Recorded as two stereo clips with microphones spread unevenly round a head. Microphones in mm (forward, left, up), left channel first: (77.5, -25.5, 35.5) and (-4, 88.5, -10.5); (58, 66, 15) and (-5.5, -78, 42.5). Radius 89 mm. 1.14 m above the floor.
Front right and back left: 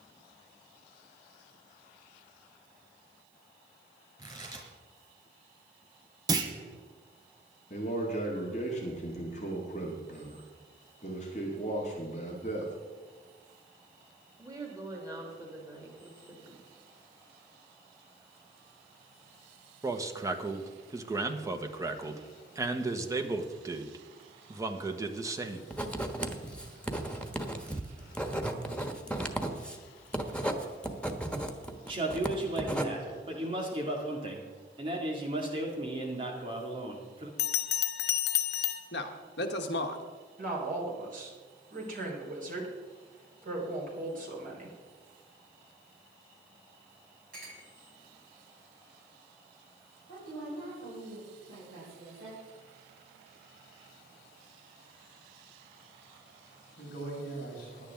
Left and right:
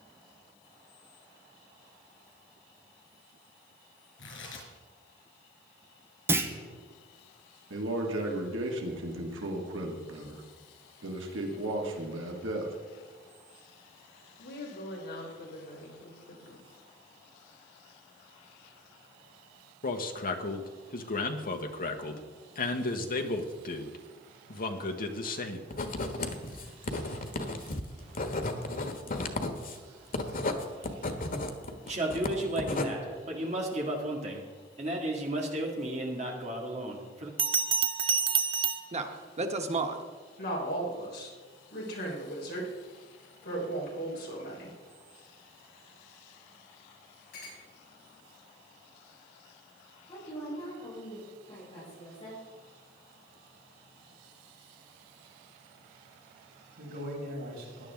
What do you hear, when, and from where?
4.2 s tearing paper: 60° left, 4.5 m
6.3 s a clunk: 165° left, 1.0 m
7.7 s a man speaking: 110° right, 1.9 m
14.4 s a woman speaking: 65° left, 2.5 m
19.8 s a man speaking: 70° left, 1.3 m
25.7 s writing: 25° left, 1.3 m
31.9 s a man speaking: 170° right, 2 m
37.4 s a bell: 55° right, 0.7 m
38.9 s a man speaking: 65° right, 1.2 m
40.4 s a woman speaking: 100° left, 4 m
47.3 s a clink: 100° left, 4.5 m
50.1 s a woman speaking: 125° left, 6.5 m
56.8 s a man speaking: 100° right, 6 m